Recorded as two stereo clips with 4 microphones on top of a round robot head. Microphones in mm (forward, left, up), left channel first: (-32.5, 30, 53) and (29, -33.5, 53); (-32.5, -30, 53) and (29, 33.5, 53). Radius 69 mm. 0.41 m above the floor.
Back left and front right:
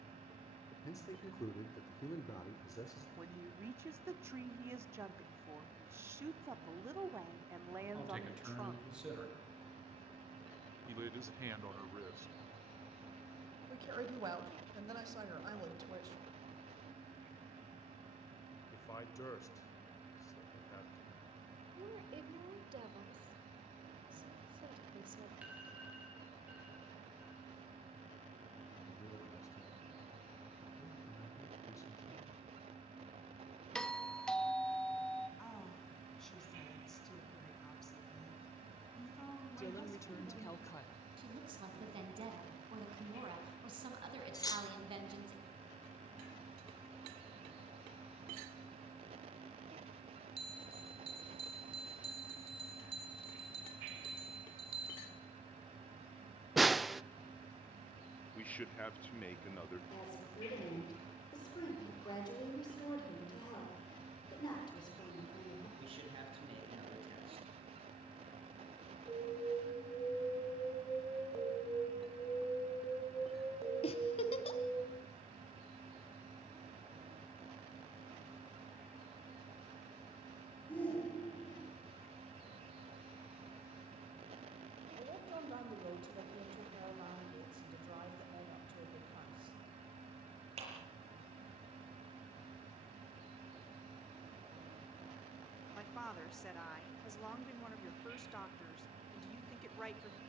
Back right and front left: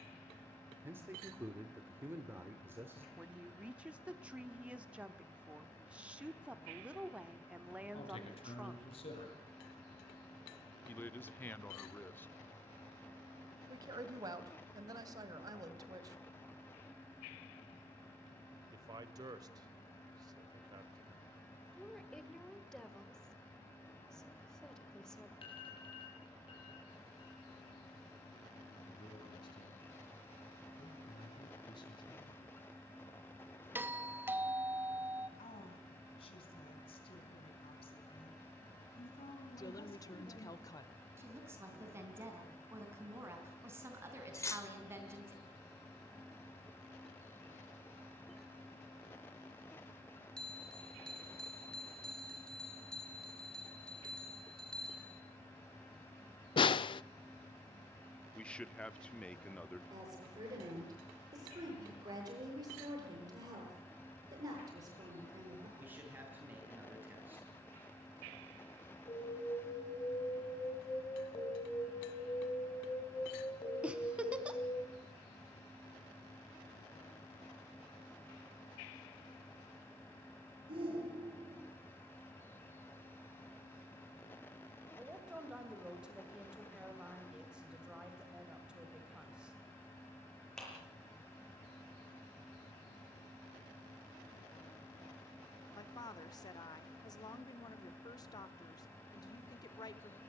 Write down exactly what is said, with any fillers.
Hence, they concluded that the human body possesses. When he reaches the tree he is jumping for, he shoots up a little way and lands I'll on take the a turn trunk. and consider. He laid his hand on her wrist. We carried you out, and then I saw your eyelid twitch. If I durst, said the captain. Poor ignorant devils. Something to consider. I will, Misty. Please consider. Oh, she said, still very absently. Dylan returned to Calcutta. He looks like the Vendetta, or the Camorra, or some other Italian vengeance. We should have to make another. As preordained, the spring had gradually restored him to health, but not to his former frame. We should have to make another test. I walked on down the road till I came to a pair of iron gates and a drive that led up to a big house. My father, said I, has long been one of your first doctors, and do you think it right for him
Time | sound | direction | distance
0.8 | a man speaking | 105° left | 1.8 m
3.2 | a woman speaking | 15° right | 1.1 m
7.9 | a man speaking | 125° right | 6 m
10.9 | a man speaking | 80° right | 0.9 m
13.7 | a woman speaking | straight ahead | 2.5 m
18.7 | a man speaking | 85° left | 1.7 m
21.8 | a woman speaking | 50° right | 2 m
25.4 | an alarm | 120° right | 6 m
28.8 | a man speaking | 170° right | 6.5 m
33.8 | a doorbell | 65° left | 1.6 m
35.4 | a woman speaking | 140° right | 4.5 m
39.5 | a woman speaking | 175° right | 1.6 m
41.2 | a woman speaking | 15° right | 4.5 m
44.3 | cutlery clinking | 175° left | 1.2 m
50.4 | a bell | 50° right | 3 m
56.6 | a snare drum | 135° right | 0.5 m
58.4 | a man speaking | 170° left | 0.9 m
59.9 | a woman speaking | 95° left | 9.5 m
65.8 | a man speaking | 25° right | 6.5 m
69.1 | an alarm | 105° right | 4.5 m
73.8 | a giggle | 125° left | 1.6 m
80.7 | a shout | 60° left | 4 m
85.0 | a woman speaking | 35° right | 3 m
90.6 | a clap | 50° right | 8.5 m
95.7 | a woman speaking | 140° right | 1.5 m